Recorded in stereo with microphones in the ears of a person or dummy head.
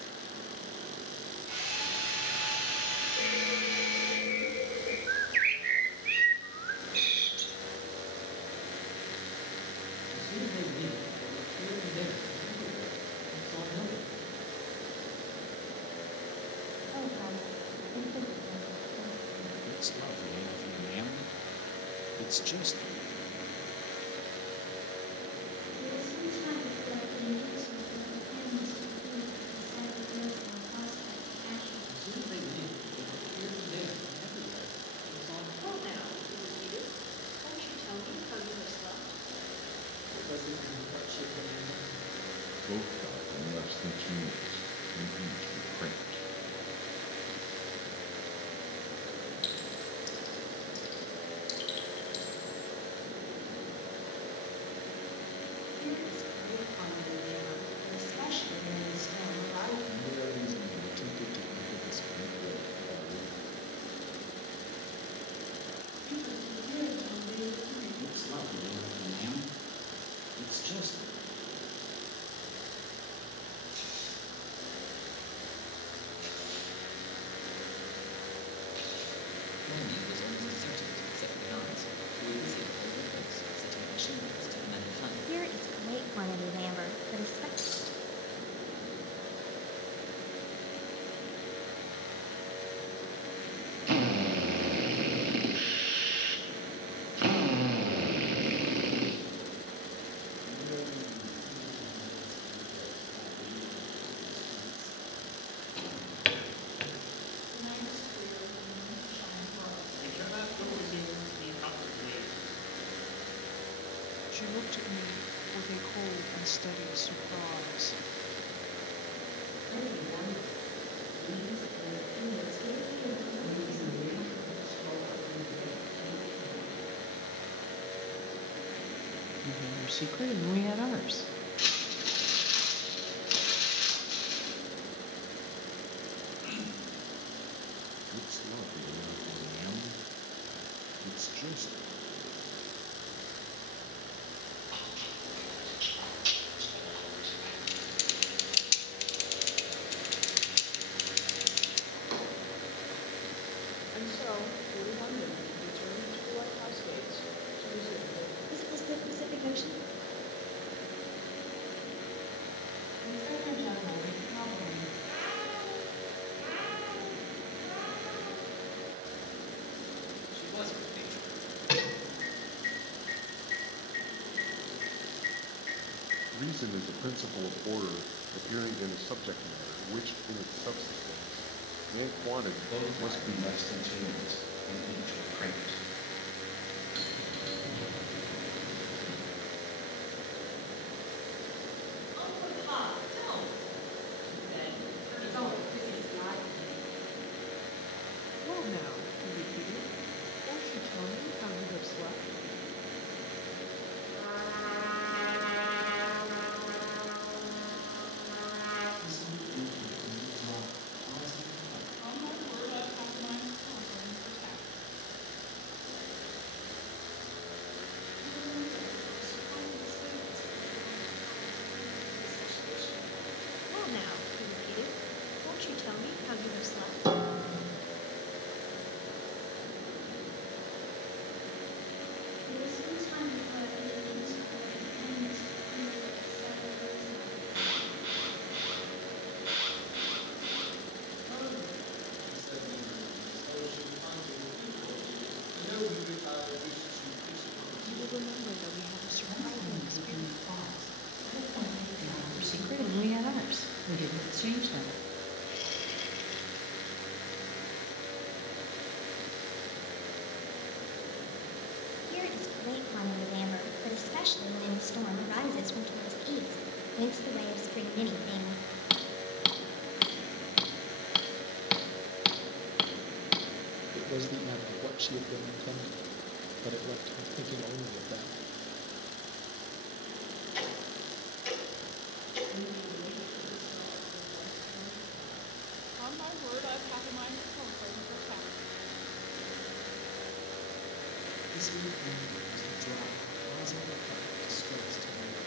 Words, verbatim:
It's lovely, lovely meow. It's just both died in less than two minutes, and each were pregnant. Here is great fun in the air, especially when the storm arrives. Temporaries have attempted to enter this great lake already. It's lovely, lovely ma'am. It's just Morning was almost deserted, except for guards, who were busy at the whole workplace, setting up machine guns to command the flank. Here is great quantity of amber, but especially... She looked at me with a cold and steady surprise. Everyone, please hold hands here and use your name to start the day. You had your secret and we had ours. It's lovely, lovely ma'am. It's just... And so, forty-one women returned to the White House gates to resume business. Was, was the Pacific Ocean? Inspector General, probably. She was a good patron. Reason is a principle of order appearing in a subject matter, which in its subsistence and quantity both must be less than two minutes, and each were pregnant. Oh, Pop, don't, he said, turning to the Chrissy's eyes at him. Well now, he repeated, won't you tell me how you have slept? Well now, he repeated, won't you tell me how you have slept? It was some time before I paid attention to what had happened to Emily several years ago. Oh, he said eagerly, as though she had finding difficulty to know he would uh, wish to disappoint. You will remember that we had a surprising experience. At a point, you had your secret and we had ours. We didn't exchange them. Here is great quantity of amber, but especially when any storm arises from tourist eaves, whence the way of spring knitting things. It was the end of what she had been intending, but it left me thinking only of that. On my word, I've half a mind to telephone for Cat. This little animal was the drop causing the cup to stretch to the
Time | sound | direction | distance
1.5 | a drill | 75° right (ahead or behind) | 3 m
3.2 | an alarm | 65° left (ahead or behind) | 2.5 m
5.1 | a bird | 40° right (ahead or behind) | 0.6 m
10.1 | a man speaking | 5° left (ahead or behind) | 1.9 m
16.9 | a woman speaking | 10° right (ahead or behind) | 2 m
19.7 | a man speaking | 40° left (ahead or behind) | 0.7 m
25.8 | a woman speaking | 45° right (ahead or behind) | 5 m
31.9 | a man speaking | 10° right (ahead or behind) | 2 m
35.6 | a woman speaking | centre (ahead or behind) | 4.5 m
40.1 | a man speaking | 60° right (ahead or behind) | 3 m
42.7 | a man speaking | 10° right (ahead or behind) | 0.8 m
49.4 | a clink | 55° left (ahead or behind) | 5 m
55.8 | a woman speaking | 70° left (ahead or behind) | 4 m
59.9 | a man speaking | 25° left (ahead or behind) | 1.3 m
66.1 | a woman speaking | 20° left (ahead or behind) | 6 m
68.0 | a man speaking | 10° right (ahead or behind) | 1.9 m
73.7 | cutlery clinking | 50° right (ahead or behind) | 5.5 m
79.7 | a man speaking | 65° left (ahead or behind) | 2 m
85.3 | a woman speaking | 10° right (ahead or behind) | 0.8 m
87.6 | breaking glass | 30° left (ahead or behind) | 4.5 m
93.9 | a drill | 50° right (ahead or behind) | 1.2 m
100.4 | a man speaking | 85° right | 4.5 m
105.8 | a drawer | 5° left (ahead or behind) | 1.3 m
107.5 | a woman speaking | 85° right | 3.5 m
110.0 | a man speaking | 80° left | 2.5 m
114.3 | a woman speaking | 55° left (ahead or behind) | 0.7 m
119.6 | a woman speaking | 75° right (ahead or behind) | 6 m
123.4 | a man speaking | 60° right (ahead or behind) | 5.5 m
129.4 | a woman speaking | 5° left (ahead or behind) | 0.5 m
131.6 | crumpling | 55° left (ahead or behind) | 4.5 m
136.4 | throat clearing | 65° left (ahead or behind) | 4.5 m
138.1 | a man speaking | 60° right (ahead or behind) | 0.6 m
144.7 | chewing | 75° right (ahead or behind) | 6.5 m
147.7 | typing on a keyboard | 55° left (ahead or behind) | 1.0 m
151.9 | a drawer | 50° right (ahead or behind) | 1.2 m
153.9 | a woman speaking | 25° left (ahead or behind) | 1.4 m
158.5 | a woman speaking | 45° right (ahead or behind) | 2 m
163.0 | a woman speaking | 15° left (ahead or behind) | 6 m
165.0 | a cat meowing | 55° right (ahead or behind) | 3 m
170.3 | a man speaking | 50° left (ahead or behind) | 3 m
171.7 | an alarm | 15° left (ahead or behind) | 6 m
176.3 | a man speaking | 25° right (ahead or behind) | 0.6 m
182.7 | a man speaking | 10° left (ahead or behind) | 4.5 m
186.9 | a bell | 75° right (ahead or behind) | 2 m
192.2 | a woman speaking | 85° right | 6.5 m
195.2 | a woman speaking | 85° right | 6 m
198.4 | a woman speaking | 20° left (ahead or behind) | 0.9 m
204.1 | a trumpet | 75° right (ahead or behind) | 6 m
209.0 | a man speaking | 15° left (ahead or behind) | 6 m
212.0 | a woman speaking | 30° left (ahead or behind) | 6 m
218.2 | a woman speaking | 80° right | 4.5 m
223.7 | a woman speaking | 75° left (ahead or behind) | 1.1 m
227.1 | a piano | 25° right (ahead or behind) | 0.6 m
232.5 | a woman speaking | 65° right (ahead or behind) | 6.5 m
237.4 | an alarm | 65° right (ahead or behind) | 3.5 m
241.3 | a man speaking | 80° right | 7 m
247.8 | a woman speaking | 10° left (ahead or behind) | 0.7 m
249.3 | a woman speaking | 50° right (ahead or behind) | 4.5 m
252.0 | a woman speaking | 40° right (ahead or behind) | 0.9 m
255.4 | a whoosh | 70° left (ahead or behind) | 2 m
262.1 | a woman speaking | 35° left (ahead or behind) | 1.8 m
268.9 | hammering | 10° left (ahead or behind) | 0.8 m
273.9 | a man speaking | 30° right (ahead or behind) | 0.7 m
280.6 | ticking | 5° left (ahead or behind) | 4.5 m
282.5 | a man speaking | 55° right (ahead or behind) | 6.5 m
286.0 | a woman speaking | 25° right (ahead or behind) | 0.7 m
291.5 | a man speaking | 55° left (ahead or behind) | 2.5 m